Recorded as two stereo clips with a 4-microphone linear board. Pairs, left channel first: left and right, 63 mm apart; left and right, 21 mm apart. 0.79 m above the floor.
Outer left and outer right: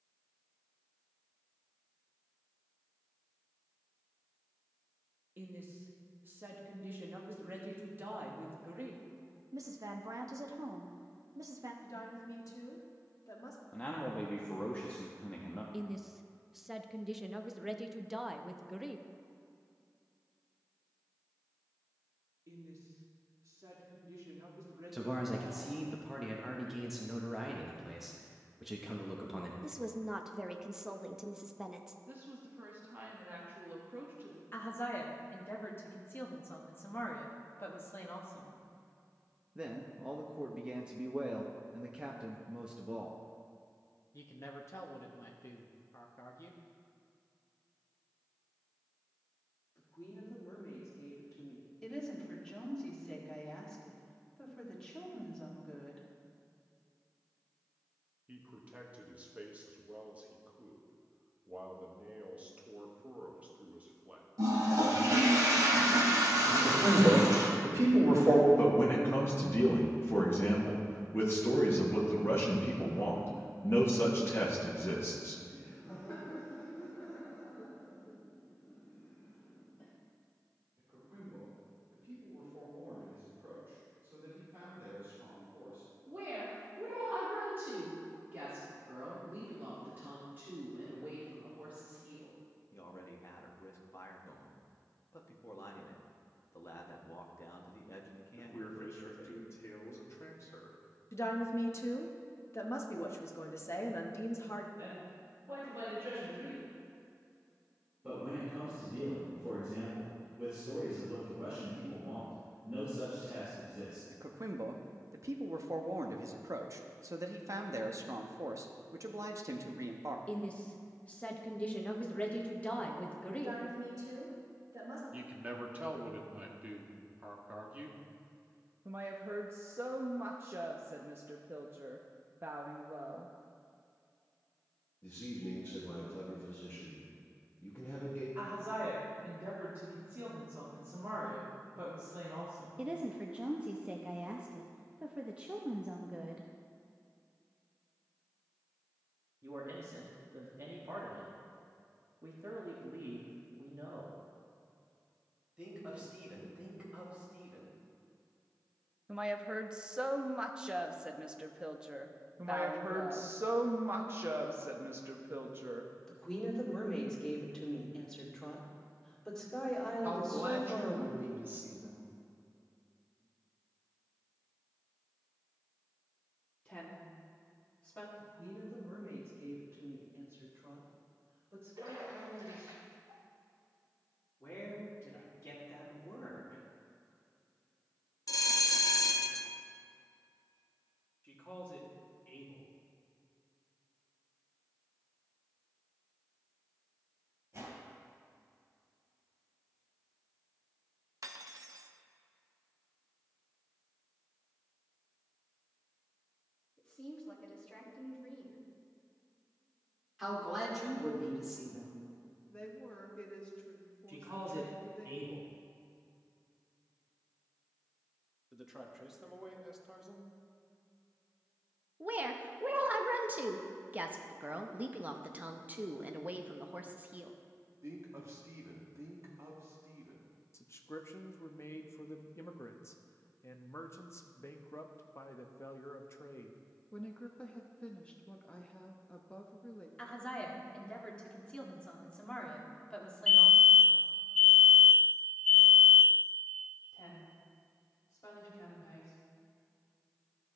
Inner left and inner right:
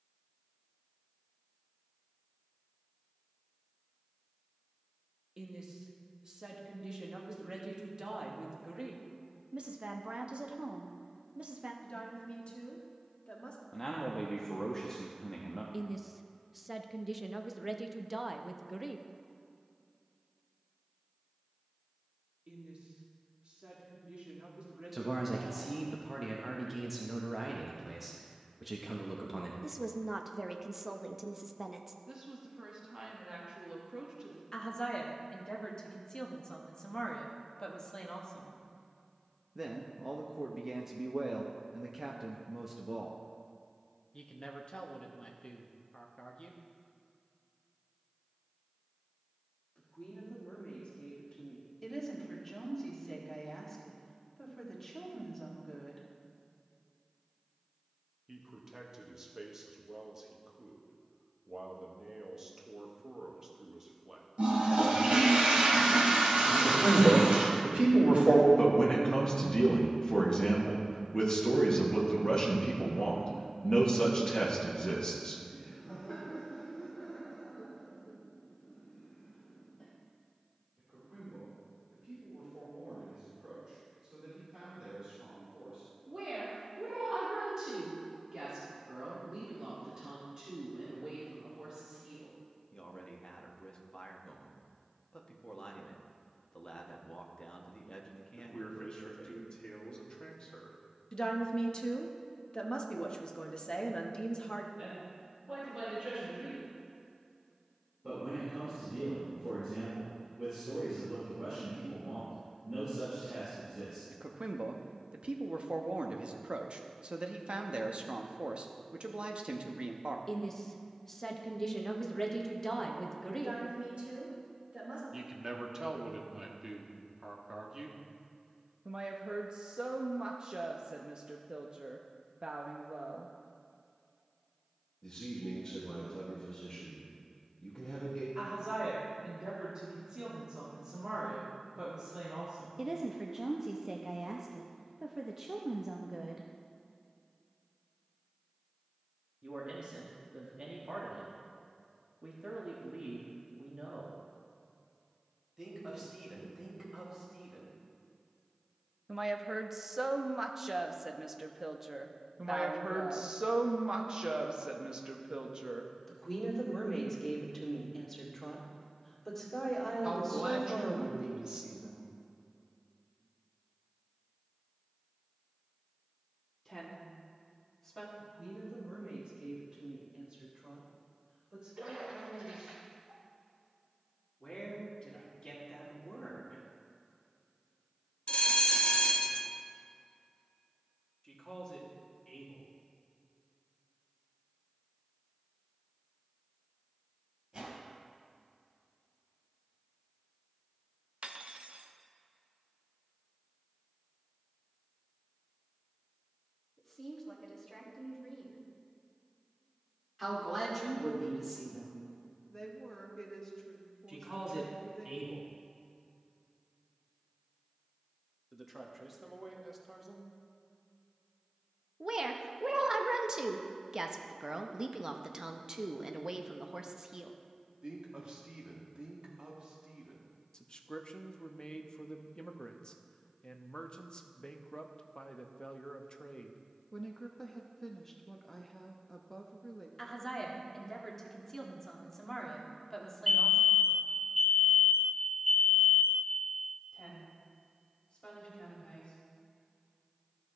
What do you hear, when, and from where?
5.4 s a woman speaking: 35° right (ahead or behind), 1.2 m
9.5 s a woman speaking: 65° right (ahead or behind), 0.8 m
11.8 s a woman speaking: 65° left (ahead or behind), 1.4 m
13.7 s a man speaking: 25° left (ahead or behind), 0.7 m
15.7 s a woman speaking: 5° right (ahead or behind), 0.5 m
22.5 s a woman speaking: 60° right (ahead or behind), 1.9 m
24.9 s a man speaking: 5° right (ahead or behind), 0.7 m
29.6 s a woman speaking: 10° right (ahead or behind), 0.6 m
32.1 s a woman speaking: 35° right (ahead or behind), 1.1 m
34.5 s a woman speaking: 35° left (ahead or behind), 0.9 m
39.5 s a man speaking: 15° right (ahead or behind), 0.6 m
44.1 s a man speaking: 50° left (ahead or behind), 0.6 m
49.8 s a woman speaking: 60° left (ahead or behind), 1.5 m
51.8 s a woman speaking: 10° left (ahead or behind), 1.7 m
58.3 s a man speaking: 25° right (ahead or behind), 1.0 m
64.4 s a toilet flushing: 75° right (ahead or behind), 2.0 m
66.5 s a man speaking: 70° right (ahead or behind), 3.5 m
68.6 s a man speaking: 40° left (ahead or behind), 1.3 m
75.5 s laughter: 25° left (ahead or behind), 1.4 m
80.8 s a man speaking: 40° right (ahead or behind), 2.5 m
86.1 s a woman speaking: 35° right (ahead or behind), 1.6 m
92.7 s a man speaking: 50° left (ahead or behind), 1.0 m
98.3 s a man speaking: 50° left (ahead or behind), 1.6 m
101.1 s a woman speaking: 45° left (ahead or behind), 0.8 m
104.8 s a man speaking: 50° right (ahead or behind), 3 m
108.0 s a man speaking: 20° right (ahead or behind), 3 m
114.1 s a man speaking: 55° right (ahead or behind), 0.8 m
120.3 s a woman speaking: 20° left (ahead or behind), 0.9 m
123.4 s a woman speaking: 70° right (ahead or behind), 3 m
125.1 s a man speaking: 25° right (ahead or behind), 1.2 m
128.8 s a woman speaking: 40° right (ahead or behind), 0.5 m
135.0 s a man speaking: 30° left (ahead or behind), 1.3 m
138.3 s a woman speaking: 40° right (ahead or behind), 1.5 m
142.8 s a woman speaking: 20° right (ahead or behind), 0.5 m
149.4 s a man speaking: 50° right (ahead or behind), 1.1 m
155.6 s a man speaking: 20° right (ahead or behind), 3 m
159.1 s a woman speaking: 15° right (ahead or behind), 0.6 m
162.4 s a woman speaking: 40° right (ahead or behind), 0.8 m
166.1 s a woman speaking: 10° left (ahead or behind), 2.0 m
170.0 s a woman speaking: 35° right (ahead or behind), 1.3 m
176.7 s a woman speaking: 20° left (ahead or behind), 1.7 m
178.2 s a woman speaking: 45° right (ahead or behind), 3 m
181.8 s a splash: 75° right (ahead or behind), 3 m
184.4 s a man speaking: 40° left (ahead or behind), 2 m
188.3 s a bell: 65° left (ahead or behind), 0.6 m
191.2 s a man speaking: 30° left (ahead or behind), 1.8 m
197.5 s a whoosh: 50° right (ahead or behind), 2.5 m
201.2 s cutlery clinking: 65° right (ahead or behind), 0.5 m
206.8 s a woman speaking: 20° left (ahead or behind), 1.3 m
210.2 s a woman speaking: 5° right (ahead or behind), 2.5 m
212.5 s a woman speaking: 15° left (ahead or behind), 0.9 m
214.1 s a man speaking: 45° right (ahead or behind), 2.5 m
218.5 s a man speaking: 5° right (ahead or behind), 1.0 m
222.0 s a woman speaking: 30° right (ahead or behind), 0.6 m
227.8 s a man speaking: 50° right (ahead or behind), 1.5 m
230.5 s a man speaking: 45° left (ahead or behind), 0.6 m
236.9 s a woman speaking: 15° left (ahead or behind), 0.6 m
240.0 s a woman speaking: 15° left (ahead or behind), 1.3 m
243.3 s a fire alarm: 5° left (ahead or behind), 2.5 m
246.9 s a woman speaking: 70° left (ahead or behind), 1.7 m